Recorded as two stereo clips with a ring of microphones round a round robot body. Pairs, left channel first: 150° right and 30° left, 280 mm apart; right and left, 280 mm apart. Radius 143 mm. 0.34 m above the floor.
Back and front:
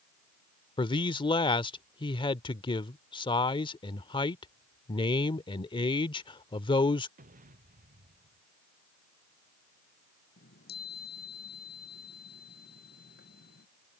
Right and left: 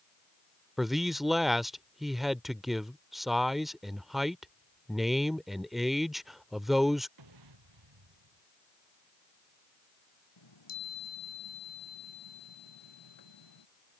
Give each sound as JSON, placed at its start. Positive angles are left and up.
{"t": 0.8, "sound": "a man speaking", "azimuth_deg": 180}
{"t": 7.2, "sound": "an explosion", "azimuth_deg": 95}
{"t": 10.4, "sound": "a chime", "azimuth_deg": -95}